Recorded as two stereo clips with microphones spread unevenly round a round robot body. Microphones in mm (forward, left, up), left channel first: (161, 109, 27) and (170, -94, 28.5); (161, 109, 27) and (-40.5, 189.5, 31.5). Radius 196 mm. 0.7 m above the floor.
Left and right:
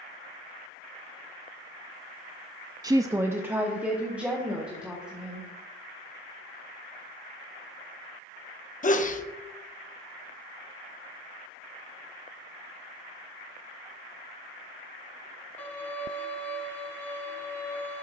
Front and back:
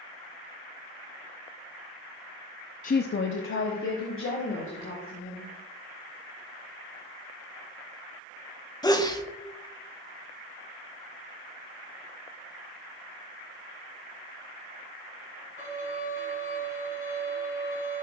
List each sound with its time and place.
2.8 s a woman speaking: 25° right, 0.6 m; by 5.5 s straight ahead, 3 m
8.8 s a sneeze: 50° left, 1.3 m
15.6 s a violin: 10° left, 5 m